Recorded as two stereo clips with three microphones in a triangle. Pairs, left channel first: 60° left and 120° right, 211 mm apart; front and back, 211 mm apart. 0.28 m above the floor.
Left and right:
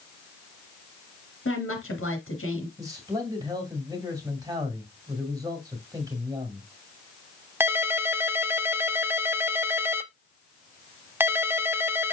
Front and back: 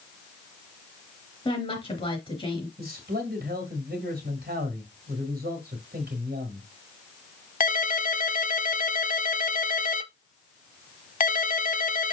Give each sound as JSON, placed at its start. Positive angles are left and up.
{"t": 1.4, "sound": "a woman speaking", "azimuth_deg": 65, "distance_m": 4.0}
{"t": 2.8, "sound": "a man speaking", "azimuth_deg": 175, "distance_m": 1.9}
{"t": 7.6, "sound": "a ringtone", "azimuth_deg": -40, "distance_m": 0.7}